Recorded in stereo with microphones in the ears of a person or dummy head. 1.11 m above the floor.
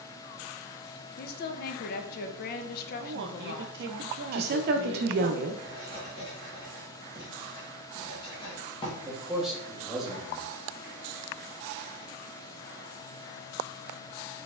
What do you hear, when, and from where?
1.2 s a woman speaking: 50° left (ahead or behind), 0.6 m
3.0 s a woman speaking: 60° right (ahead or behind), 0.5 m
4.3 s a woman speaking: 50° right (ahead or behind), 0.6 m
5.6 s writing: 25° left (ahead or behind), 1.2 m
9.1 s a man speaking: 5° right (ahead or behind), 0.9 m